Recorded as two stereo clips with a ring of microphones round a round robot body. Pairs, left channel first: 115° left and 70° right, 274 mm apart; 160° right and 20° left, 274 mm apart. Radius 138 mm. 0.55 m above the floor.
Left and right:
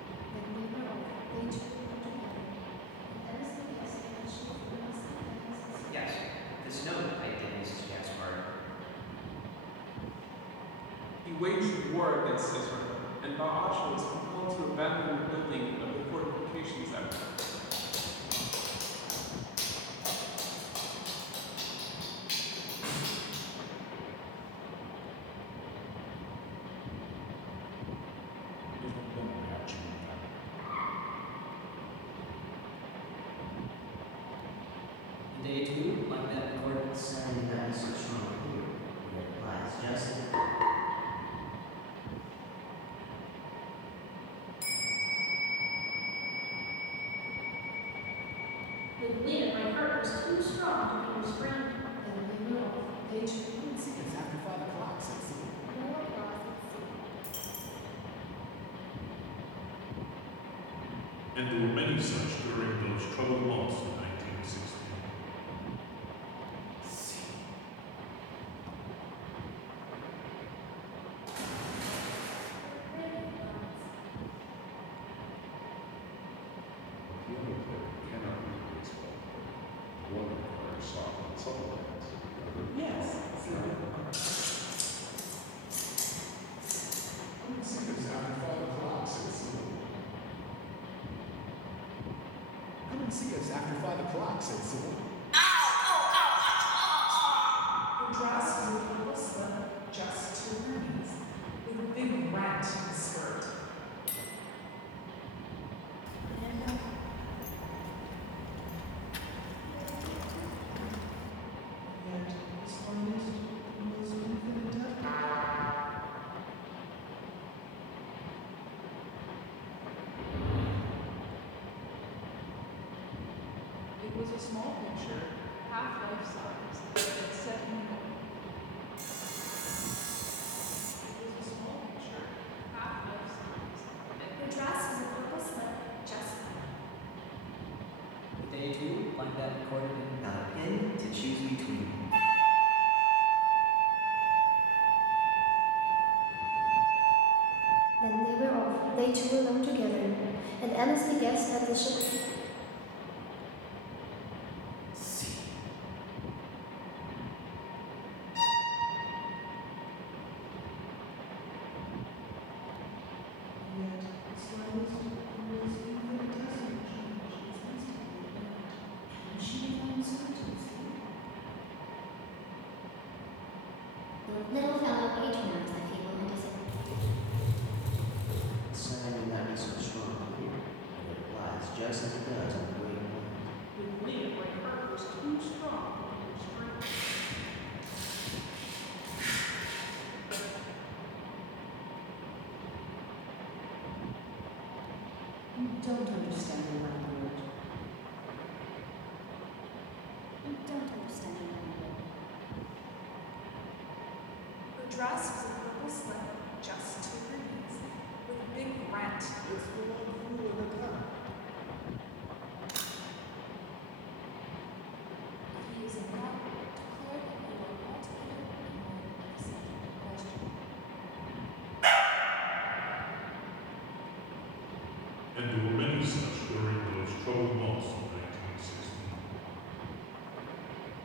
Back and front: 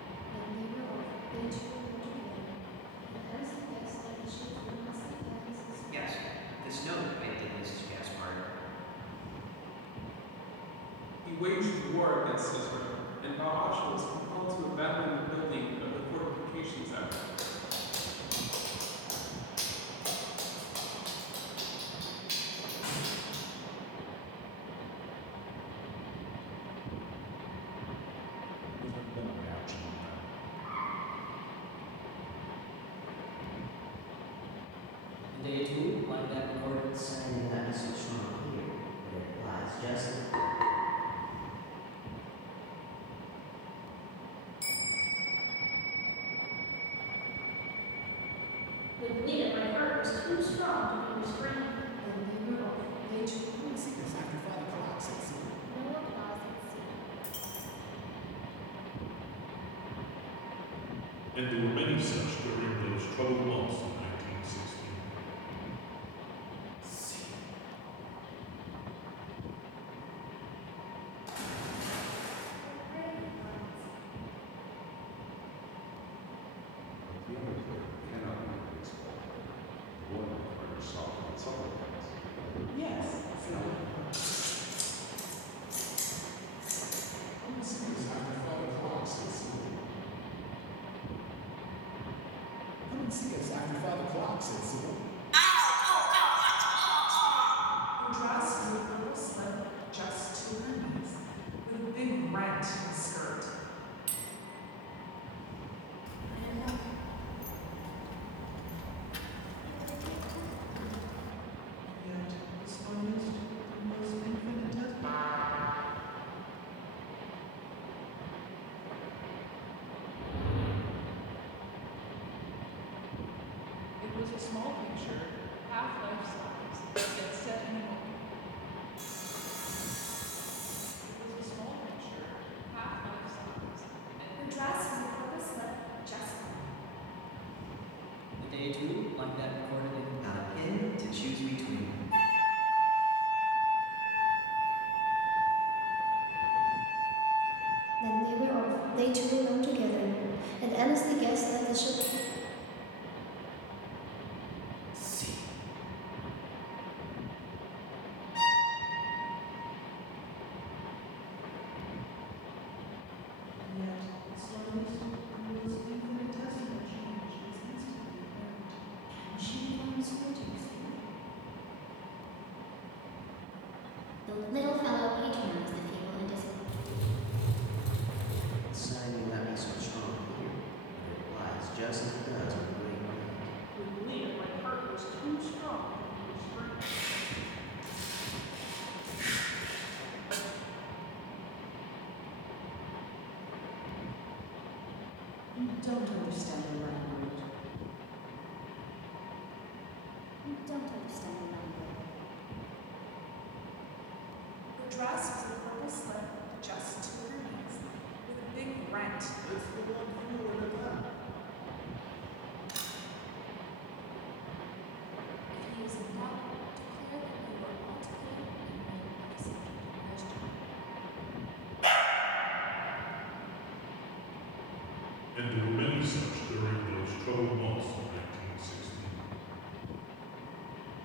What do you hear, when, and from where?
0.3 s a woman speaking: 100° left, 0.9 m; by 5.8 s 90° right, 3.5 m
5.9 s a man speaking: 65° left, 1.3 m
11.2 s a woman speaking: 150° right, 1.2 m
17.1 s footsteps: 170° left, 1.8 m; by 23.4 s 95° left, 4 m
22.8 s a snare drum: 160° right, 1.0 m
28.8 s a man speaking: 85° left, 0.6 m
30.6 s a bird: 125° left, 1.5 m
35.3 s a man speaking: 85° right, 1.2 m
36.9 s a man speaking: 90° right, 1.2 m
40.3 s frying: 175° left, 1.3 m
44.6 s a bell: 130° left, 1.2 m
49.0 s a woman speaking: 115° right, 1.7 m
52.0 s a woman speaking: 70° left, 1.2 m
53.6 s a man speaking: 15° left, 0.8 m
55.7 s a woman speaking: 55° left, 0.7 m
57.2 s a dropped coin: 175° left, 0.9 m
61.4 s a man speaking: 140° left, 1.3 m
66.8 s whispering: 130° right, 1.7 m
71.3 s a splash: 125° right, 1.0 m
72.6 s a woman speaking: 175° right, 1.6 m
77.1 s a man speaking: 135° left, 0.9 m
82.7 s a woman speaking: 110° right, 0.7 m
84.1 s scissors: 150° left, 1.0 m
87.4 s a man speaking: 150° right, 1.9 m
92.9 s a man speaking: 15° left, 0.7 m
95.3 s a shout: 15° left, 0.7 m
98.0 s a woman speaking: 175° left, 1.9 m
104.1 s a bell: 60° left, 0.6 m
106.1 s a child speaking: 160° left, 0.7 m
111.9 s a woman speaking: 10° right, 0.8 m
115.0 s a trumpet: 35° right, 0.5 m
120.2 s a whoosh: 160° left, 0.8 m
124.0 s a woman speaking: 55° left, 0.6 m
127.0 s a snare drum: 70° right, 0.5 m
129.0 s sawing: 70° right, 0.7 m
131.0 s a woman speaking: 85° left, 1.2 m
134.4 s a woman speaking: 140° left, 1.2 m
136.4 s dripping: 115° left, 1.3 m
138.4 s a man speaking: 40° left, 0.8 m
140.2 s a man speaking: 170° right, 1.3 m
142.1 s a flute: 100° right, 1.3 m
148.0 s a woman speaking: 40° left, 0.8 m
152.0 s a bell: 165° left, 2 m
154.9 s whispering: 30° left, 0.8 m
158.3 s a violin: 170° right, 1.5 m
163.6 s a woman speaking: 100° left, 1.0 m
169.1 s a woman speaking: 165° right, 1.8 m
174.3 s a woman speaking: 25° right, 1.0 m
176.7 s writing: 175° right, 0.8 m
178.7 s a man speaking: 170° left, 1.1 m
183.8 s a woman speaking: 130° left, 0.9 m
186.8 s crushing: 110° right, 2 m
190.3 s a snare drum: 55° left, 0.6 m
195.6 s a woman speaking: 130° right, 1.1 m
200.4 s a woman speaking: 90° right, 0.7 m
204.8 s a woman speaking: 70° left, 0.9 m
209.4 s a man speaking: 120° right, 1.1 m
212.7 s a camera shutter: 50° right, 0.5 m
215.5 s a woman speaking: 40° left, 0.8 m
221.8 s a dog barking: 90° right, 1.5 m
225.3 s a man speaking: 125° right, 1.4 m